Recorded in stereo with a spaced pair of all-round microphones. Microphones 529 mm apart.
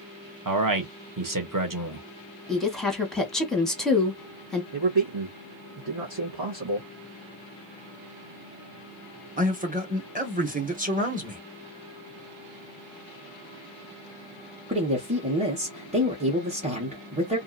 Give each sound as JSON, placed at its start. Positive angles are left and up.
{"t": 0.5, "sound": "a man speaking", "side_deg": -40, "distance_m": 0.8}
{"t": 2.5, "sound": "a woman speaking", "side_deg": 0, "distance_m": 1.1}
{"t": 4.7, "sound": "a man speaking", "side_deg": -45, "distance_m": 1.1}
{"t": 9.4, "sound": "a man speaking", "side_deg": -15, "distance_m": 1.4}
{"t": 14.7, "sound": "a man speaking", "side_deg": -15, "distance_m": 1.2}